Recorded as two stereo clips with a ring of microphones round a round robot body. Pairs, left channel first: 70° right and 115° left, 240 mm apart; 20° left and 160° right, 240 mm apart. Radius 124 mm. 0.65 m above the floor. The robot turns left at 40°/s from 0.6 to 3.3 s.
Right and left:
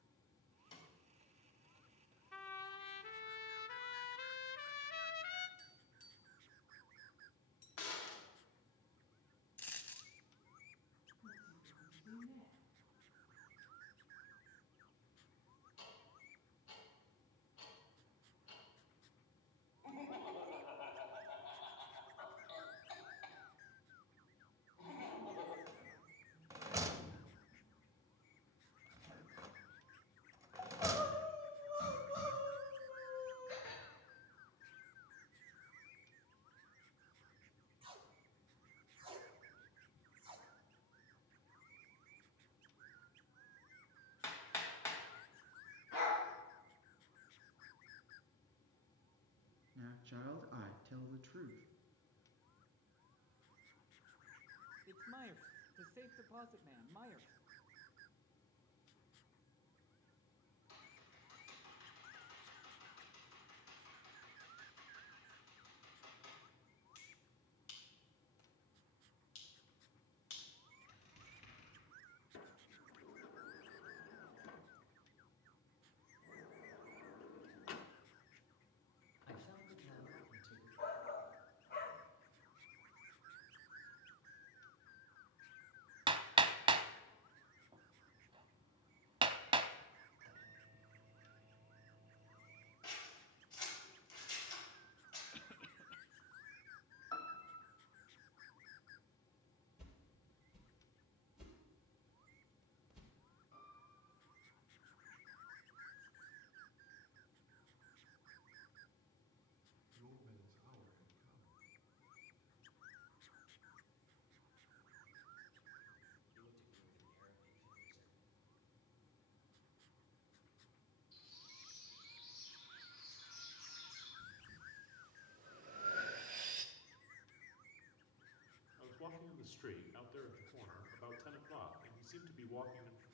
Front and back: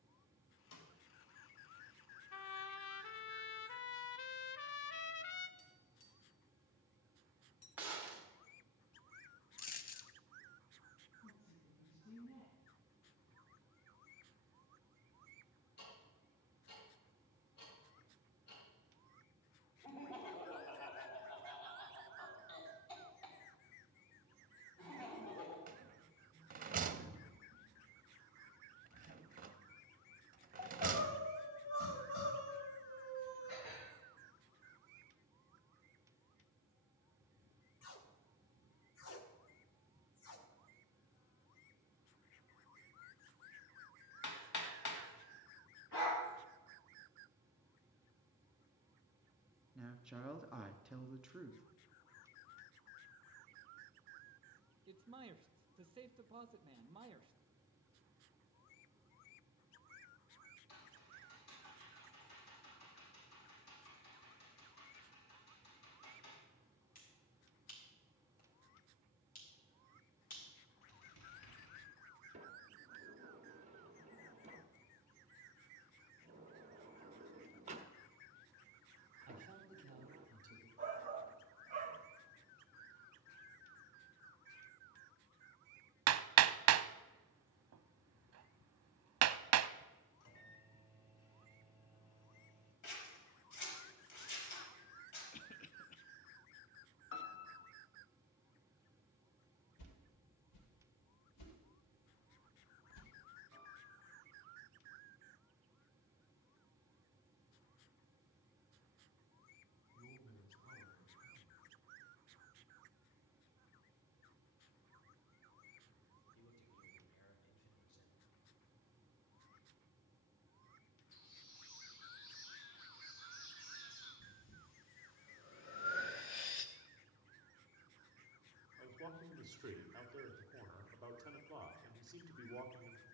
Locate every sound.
0.7 s a snare drum: 5° left, 2.5 m; by 0.9 s straight ahead, 2.5 m
2.3 s a trumpet: 20° left, 0.6 m; by 5.5 s 20° right, 0.6 m
5.6 s tapping: 10° right, 3 m
7.8 s a gunshot: 75° right, 2.5 m
9.6 s a dropped coin: 10° left, 0.5 m
11.2 s a woman speaking: 20° right, 8 m
15.8 s ticking: 25° right, 4.5 m
19.8 s laughter: 50° right, 4 m
25.7 s a rattle: straight behind, 0.8 m
30.6 s crying: 20° left, 3.5 m
33.5 s dishes clattering: 25° right, 7.5 m
37.8 s tape being pulled: 45° left, 1.5 m
44.2 s hammering: 10° left, 2.5 m
45.9 s a dog barking: 20° right, 5.5 m
49.8 s a woman speaking: 115° left, 1.3 m
54.9 s a man speaking: 175° left, 0.6 m
60.7 s typing on a keyboard: 30° right, 6.5 m
67.0 s a finger snap: 35° right, 4 m
70.8 s a squeak: 5° right, 5.5 m
72.3 s a sliding door: 100° right, 1.2 m
79.3 s a man speaking: 100° right, 2.0 m
80.8 s a shout: 105° right, 1.4 m
86.1 s hammering: straight behind, 0.6 m
90.2 s a microwave: 50° left, 1.9 m
92.8 s scissors: 5° left, 5 m
95.3 s a cough: 15° left, 0.6 m
97.1 s a piano: 5° left, 1.9 m
99.8 s a whoosh: 25° left, 3 m
103.5 s a piano: 10° right, 7.5 m
109.9 s a man speaking: 55° left, 2 m
116.3 s a man speaking: 20° right, 2.5 m
121.1 s a bird: 15° right, 7 m
124.2 s breathing: 55° left, 1.0 m
128.8 s a man speaking: 85° right, 1.8 m